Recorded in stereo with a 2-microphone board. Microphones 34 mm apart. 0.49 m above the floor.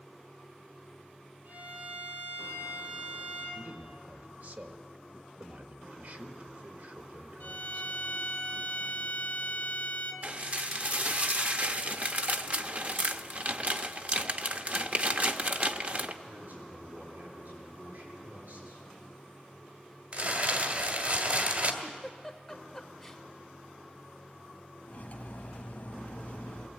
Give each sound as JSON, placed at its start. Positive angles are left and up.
{"t": 1.4, "sound": "a violin", "side_deg": -70, "distance_m": 7.0}
{"t": 3.5, "sound": "a man speaking", "side_deg": -55, "distance_m": 1.7}
{"t": 7.4, "sound": "a violin", "side_deg": 60, "distance_m": 1.5}
{"t": 10.2, "sound": "dishes clattering", "side_deg": -45, "distance_m": 0.8}
{"t": 16.2, "sound": "a man speaking", "side_deg": -80, "distance_m": 9.0}
{"t": 20.1, "sound": "crumpling", "side_deg": -50, "distance_m": 2.0}
{"t": 21.8, "sound": "a giggle", "side_deg": 15, "distance_m": 1.1}
{"t": 24.9, "sound": "cutlery clinking", "side_deg": 45, "distance_m": 1.7}